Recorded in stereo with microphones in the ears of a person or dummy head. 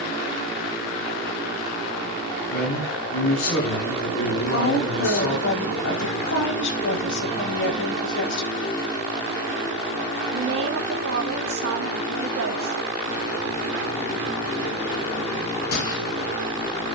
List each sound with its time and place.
2.5 s a man speaking: 85° left, 6.5 m
4.5 s a woman speaking: 75° left (ahead or behind), 4 m
10.3 s a woman speaking: 80° right, 1.6 m
15.7 s a gunshot: 65° left (ahead or behind), 7 m